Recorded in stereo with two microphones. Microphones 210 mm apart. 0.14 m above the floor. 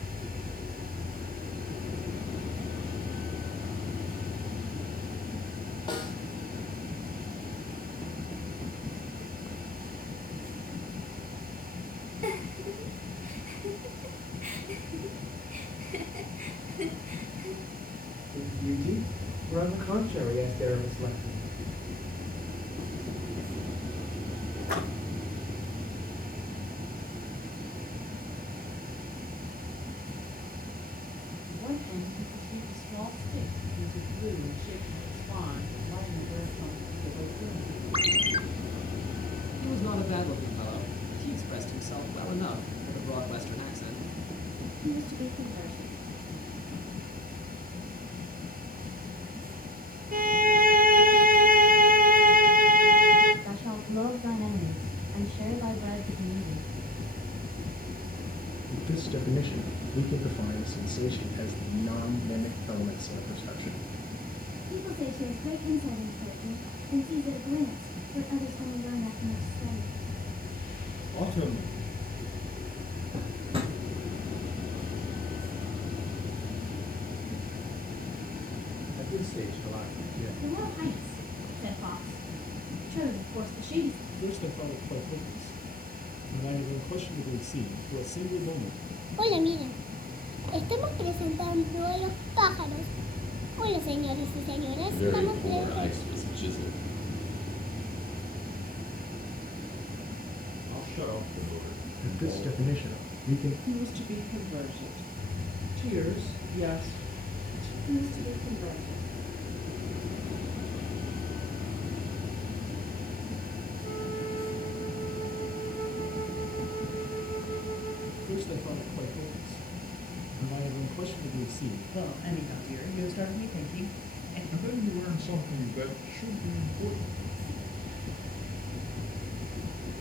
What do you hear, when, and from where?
5.9 s a snare drum: 25° left (ahead or behind), 3 m
12.2 s a giggle: 40° right (ahead or behind), 1.7 m
18.3 s a man speaking: 5° right (ahead or behind), 8 m
24.6 s a splash: 50° right (ahead or behind), 7.5 m
31.5 s a woman speaking: 15° right (ahead or behind), 6 m
37.9 s a ringtone: 25° right (ahead or behind), 0.6 m
39.6 s a man speaking: 35° left (ahead or behind), 1.2 m
44.8 s a woman speaking: 65° right (ahead or behind), 4 m
50.1 s a violin: 45° right (ahead or behind), 1.0 m
53.4 s a woman speaking: 55° right (ahead or behind), 7 m
58.7 s a man speaking: 25° left (ahead or behind), 1.9 m
64.7 s a woman speaking: 20° right (ahead or behind), 6.5 m
71.1 s a man speaking: 30° left (ahead or behind), 2 m
73.1 s a drawer: 30° right (ahead or behind), 3.5 m
79.0 s a man speaking: 5° right (ahead or behind), 6.5 m
80.4 s a woman speaking: 50° right (ahead or behind), 3 m
84.1 s a man speaking: 35° left (ahead or behind), 1.6 m
89.2 s a child speaking: 30° right (ahead or behind), 0.7 m
94.9 s a man speaking: 30° left (ahead or behind), 3 m
100.7 s a man speaking: 45° right (ahead or behind), 2 m
102.0 s a man speaking: 5° right (ahead or behind), 1.4 m
103.7 s a woman speaking: 40° right (ahead or behind), 3 m
105.8 s a woman speaking: 65° right (ahead or behind), 4 m
107.9 s a woman speaking: 15° right (ahead or behind), 7.5 m
113.8 s a flute: 45° right (ahead or behind), 8.5 m
118.1 s a man speaking: 25° left (ahead or behind), 1.8 m
121.9 s a woman speaking: 45° left (ahead or behind), 3 m
124.5 s a man speaking: 55° right (ahead or behind), 3 m